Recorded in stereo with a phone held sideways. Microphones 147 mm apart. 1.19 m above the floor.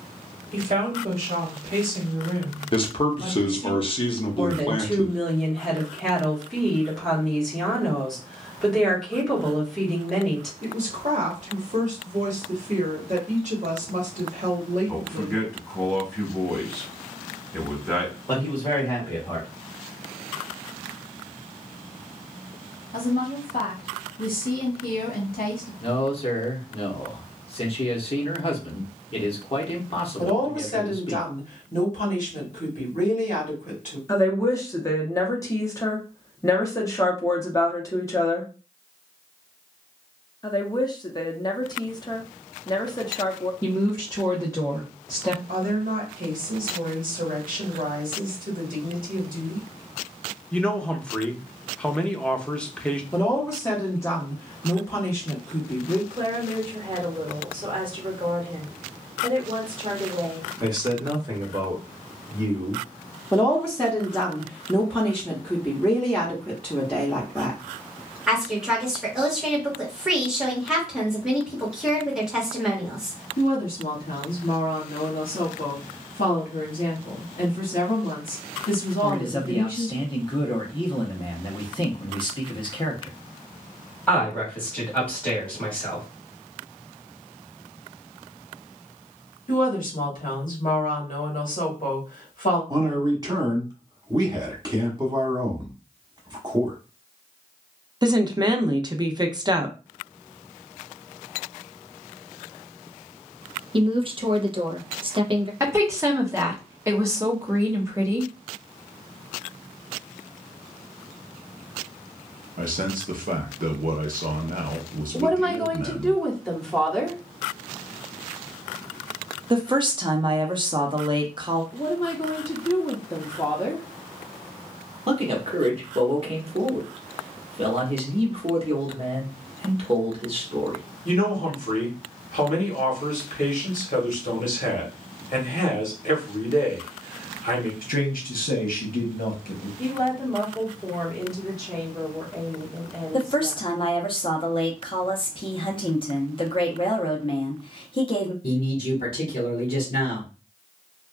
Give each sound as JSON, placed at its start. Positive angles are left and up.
{"t": 0.5, "sound": "a woman speaking", "side_deg": -55, "distance_m": 1.2}
{"t": 2.7, "sound": "a man speaking", "side_deg": 35, "distance_m": 0.6}
{"t": 4.3, "sound": "a woman speaking", "side_deg": 0, "distance_m": 1.3}
{"t": 10.6, "sound": "a woman speaking", "side_deg": -55, "distance_m": 1.1}
{"t": 14.9, "sound": "a man speaking", "side_deg": 15, "distance_m": 0.9}
{"t": 18.3, "sound": "a man speaking", "side_deg": 20, "distance_m": 1.1}
{"t": 22.9, "sound": "a woman speaking", "side_deg": 75, "distance_m": 0.9}
{"t": 25.8, "sound": "a man speaking", "side_deg": 40, "distance_m": 0.7}
{"t": 30.2, "sound": "a woman speaking", "side_deg": 55, "distance_m": 1.4}
{"t": 34.1, "sound": "a woman speaking", "side_deg": 20, "distance_m": 0.8}
{"t": 40.4, "sound": "a woman speaking", "side_deg": 30, "distance_m": 0.5}
{"t": 43.6, "sound": "a woman speaking", "side_deg": 20, "distance_m": 0.7}
{"t": 45.5, "sound": "a woman speaking", "side_deg": -70, "distance_m": 1.3}
{"t": 50.5, "sound": "a man speaking", "side_deg": 10, "distance_m": 0.5}
{"t": 53.1, "sound": "a woman speaking", "side_deg": 20, "distance_m": 1.2}
{"t": 56.1, "sound": "a woman speaking", "side_deg": -40, "distance_m": 1.1}
{"t": 60.6, "sound": "a man speaking", "side_deg": -25, "distance_m": 0.8}
{"t": 63.3, "sound": "a woman speaking", "side_deg": 10, "distance_m": 0.6}
{"t": 68.3, "sound": "a woman speaking", "side_deg": -5, "distance_m": 1.3}
{"t": 73.4, "sound": "a woman speaking", "side_deg": 70, "distance_m": 1.5}
{"t": 79.0, "sound": "a man speaking", "side_deg": 30, "distance_m": 0.8}
{"t": 84.1, "sound": "a man speaking", "side_deg": 10, "distance_m": 1.6}
{"t": 89.5, "sound": "a woman speaking", "side_deg": 65, "distance_m": 1.4}
{"t": 92.7, "sound": "a man speaking", "side_deg": -30, "distance_m": 0.9}
{"t": 98.0, "sound": "a woman speaking", "side_deg": -30, "distance_m": 0.5}
{"t": 103.7, "sound": "a woman speaking", "side_deg": -35, "distance_m": 0.5}
{"t": 105.6, "sound": "a woman speaking", "side_deg": -20, "distance_m": 0.7}
{"t": 112.6, "sound": "a man speaking", "side_deg": -70, "distance_m": 0.7}
{"t": 115.1, "sound": "a woman speaking", "side_deg": 5, "distance_m": 0.8}
{"t": 119.5, "sound": "a woman speaking", "side_deg": -30, "distance_m": 0.6}
{"t": 121.7, "sound": "a woman speaking", "side_deg": 15, "distance_m": 0.5}
{"t": 125.1, "sound": "a man speaking", "side_deg": -45, "distance_m": 0.9}
{"t": 131.1, "sound": "a man speaking", "side_deg": 60, "distance_m": 1.3}
{"t": 137.8, "sound": "a man speaking", "side_deg": 75, "distance_m": 0.8}
{"t": 139.8, "sound": "a woman speaking", "side_deg": -5, "distance_m": 1.3}
{"t": 143.1, "sound": "a woman speaking", "side_deg": 35, "distance_m": 0.8}
{"t": 148.4, "sound": "a man speaking", "side_deg": 65, "distance_m": 1.4}